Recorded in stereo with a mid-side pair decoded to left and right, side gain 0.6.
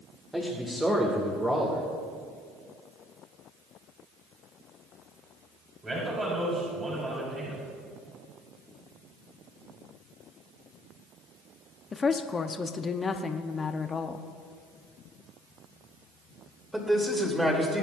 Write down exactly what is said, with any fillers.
I should be sorry for the brawler. Grandpapa knows one about a tale. The first course was to do nothing in the matter at all. But this is His Majesty's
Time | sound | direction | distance
0.3 | a man speaking | 10° right | 1.9 m
5.8 | a man speaking | 20° right | 4 m
11.9 | a woman speaking | 30° left | 0.7 m
16.7 | a man speaking | 5° right | 2.5 m